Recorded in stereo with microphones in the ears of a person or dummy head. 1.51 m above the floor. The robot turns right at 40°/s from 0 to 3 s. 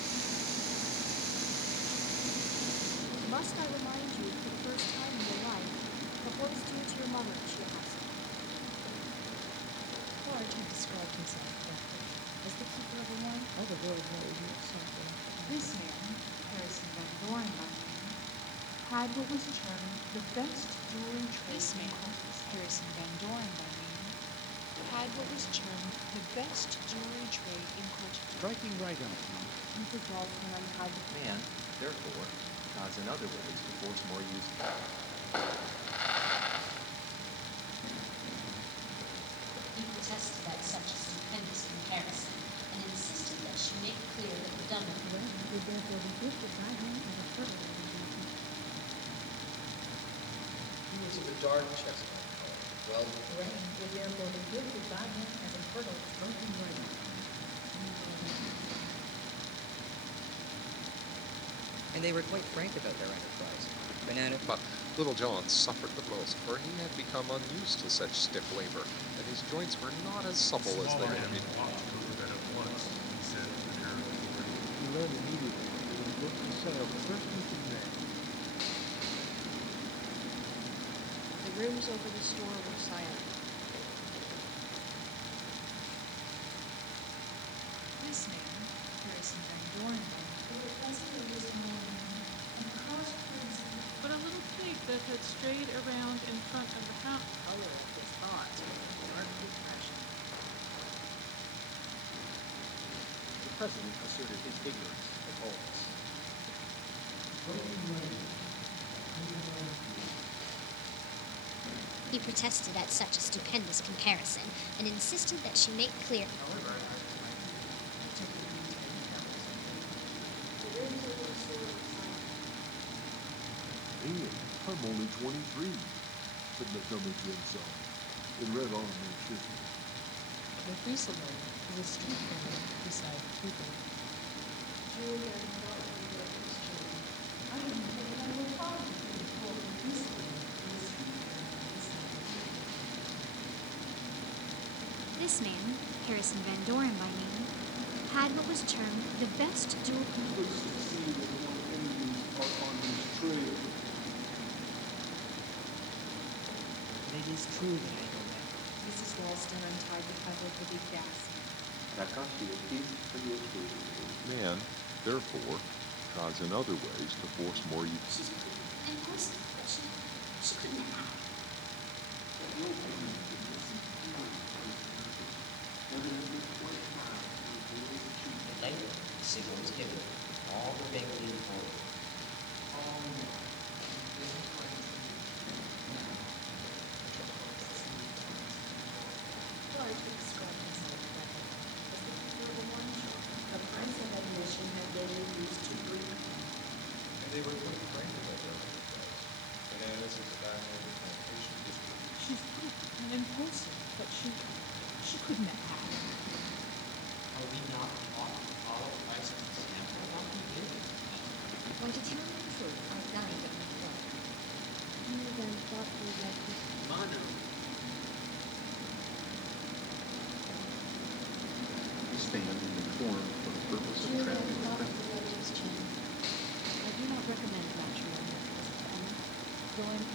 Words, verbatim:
Must I remind you for the first time in your life of what is due to your mother, she asked. Forge had described himself correctly as the keeper of a one otherworldly something. This man, Harrison Van Doren by name, had what was termed the best dueling trade. This man, Harrison Van Doren by name, had what was termed the best jewelry trade in culture. Striking right out, he resolved an unkind man, therefore, cause in other ways to force more use of it. He protested at such a stupendous comparison and insisted that she make clear that the dummy would therefore be gifted by him as a further revelation. He was of a dark chestnut color, well trained, would therefore be gifted by him as a fertile striking right. And they were quite frank about their enterprise. Banana. But Little John suffered the most, for he had become unused to such stiff labor, and his joints were not as supple as they had been. He learned immediately that he was to sail first with the man. The rooms over the store were silent. This man, Harrison Van Doren, but a little pig that had strayed around in front of the house. The color of his thoughts was a dark depression. The president asserted his ignorance of all this. He protested at such a stupendous comparison and insisted that she make clear. However, And I'm only twenty-three, said Montgomery to himself. It read on me, shouldn't it? Methuselah was a street vendor beside Cupid. Julia and Martin were his children. I didn't think I would find you before Methuselah was a street vendor beside Cupid. This man, Harrison Van Doren by name, had what was termed the best dual. Pleased to see that my enemies are on his trail. It is true that I know that. Missus Ralston untied the cover of the big gas. Man, therefore, tries in other ways to force more use. She couldn't. Impossible. She, she couldn't have. And later, the signal was given. All the big lean forward. They were quite frank about their enterprise. Bananas is a fascinating plantation district. She's quick and impulsive, but she she couldn't have had it. Are we not taught to follow Christ's example? How can we do it? Why, to tell you the truth, I dined at my club. You then thought we would like this. Manu. We stand in the form for the purpose of traveling with them. I do not recommend matrimony at this time, though I'm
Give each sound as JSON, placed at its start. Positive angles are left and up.
{"t": 3.2, "sound": "a woman speaking", "side_deg": 45, "distance_m": 1.3}
{"t": 10.1, "sound": "a woman speaking", "side_deg": -50, "distance_m": 1.5}
{"t": 13.6, "sound": "a woman speaking", "side_deg": -60, "distance_m": 1.1}
{"t": 15.5, "sound": "a woman speaking", "side_deg": 15, "distance_m": 2.5}
{"t": 21.5, "sound": "a woman speaking", "side_deg": 30, "distance_m": 1.2}
{"t": 28.3, "sound": "a man speaking", "side_deg": 0, "distance_m": 0.6}
{"t": 29.8, "sound": "a woman speaking", "side_deg": 30, "distance_m": 2.5}
{"t": 31.1, "sound": "a man speaking", "side_deg": -20, "distance_m": 1.8}
{"t": 34.6, "sound": "a pop", "side_deg": 5, "distance_m": 2.5}
{"t": 39.8, "sound": "a woman speaking", "side_deg": -25, "distance_m": 7.5}
{"t": 45.0, "sound": "a woman speaking", "side_deg": -60, "distance_m": 0.9}
{"t": 50.9, "sound": "a man speaking", "side_deg": 55, "distance_m": 8.0}
{"t": 53.3, "sound": "a woman speaking", "side_deg": 10, "distance_m": 5.5}
{"t": 56.1, "sound": "a man speaking", "side_deg": -80, "distance_m": 3.5}
{"t": 61.9, "sound": "a man speaking", "side_deg": -55, "distance_m": 0.8}
{"t": 64.5, "sound": "a man speaking", "side_deg": 0, "distance_m": 0.7}
{"t": 70.5, "sound": "a man speaking", "side_deg": 75, "distance_m": 7.0}
{"t": 74.8, "sound": "a man speaking", "side_deg": 20, "distance_m": 0.9}
{"t": 81.4, "sound": "a woman speaking", "side_deg": -5, "distance_m": 1.2}
{"t": 88.0, "sound": "a woman speaking", "side_deg": -60, "distance_m": 2.0}
{"t": 90.5, "sound": "a woman speaking", "side_deg": -85, "distance_m": 8.0}
{"t": 94.0, "sound": "a woman speaking", "side_deg": -85, "distance_m": 1.0}
{"t": 97.3, "sound": "a woman speaking", "side_deg": -80, "distance_m": 1.8}
{"t": 103.4, "sound": "a man speaking", "side_deg": 10, "distance_m": 2.0}
{"t": 107.3, "sound": "a man speaking", "side_deg": 10, "distance_m": 9.5}
{"t": 112.1, "sound": "a woman speaking", "side_deg": 45, "distance_m": 1.0}
{"t": 116.4, "sound": "a man speaking", "side_deg": 65, "distance_m": 8.0}
{"t": 120.6, "sound": "a woman speaking", "side_deg": -20, "distance_m": 5.5}
{"t": 124.0, "sound": "a man speaking", "side_deg": -15, "distance_m": 1.2}
{"t": 130.7, "sound": "a woman speaking", "side_deg": 20, "distance_m": 1.9}
{"t": 134.8, "sound": "a woman speaking", "side_deg": 5, "distance_m": 7.0}
{"t": 137.5, "sound": "a woman speaking", "side_deg": 0, "distance_m": 8.0}
{"t": 139.6, "sound": "a woman speaking", "side_deg": -85, "distance_m": 9.5}
{"t": 145.2, "sound": "a woman speaking", "side_deg": -65, "distance_m": 0.6}
{"t": 150.2, "sound": "a man speaking", "side_deg": -30, "distance_m": 3.5}
{"t": 157.1, "sound": "a man speaking", "side_deg": -50, "distance_m": 1.7}
{"t": 158.8, "sound": "a woman speaking", "side_deg": 50, "distance_m": 4.0}
{"t": 161.9, "sound": "a man speaking", "side_deg": -15, "distance_m": 3.5}
{"t": 164.2, "sound": "a man speaking", "side_deg": -20, "distance_m": 0.7}
{"t": 168.1, "sound": "a woman speaking", "side_deg": -70, "distance_m": 4.5}
{"t": 172.5, "sound": "a man speaking", "side_deg": 40, "distance_m": 3.0}
{"t": 178.5, "sound": "a man speaking", "side_deg": 40, "distance_m": 7.0}
{"t": 182.7, "sound": "a woman speaking", "side_deg": -35, "distance_m": 7.5}
{"t": 189.6, "sound": "a woman speaking", "side_deg": -65, "distance_m": 4.0}
{"t": 193.5, "sound": "a woman speaking", "side_deg": -90, "distance_m": 5.5}
{"t": 197.2, "sound": "a man speaking", "side_deg": 55, "distance_m": 8.0}
{"t": 202.2, "sound": "a woman speaking", "side_deg": 50, "distance_m": 1.0}
{"t": 207.3, "sound": "a man speaking", "side_deg": 40, "distance_m": 9.5}
{"t": 211.8, "sound": "a woman speaking", "side_deg": -50, "distance_m": 2.5}
{"t": 214.9, "sound": "a woman speaking", "side_deg": -20, "distance_m": 1.9}
{"t": 216.8, "sound": "a man speaking", "side_deg": 75, "distance_m": 4.5}
{"t": 222.1, "sound": "a man speaking", "side_deg": 5, "distance_m": 2.5}
{"t": 223.9, "sound": "a woman speaking", "side_deg": 25, "distance_m": 9.5}
{"t": 226.8, "sound": "a woman speaking", "side_deg": -40, "distance_m": 1.2}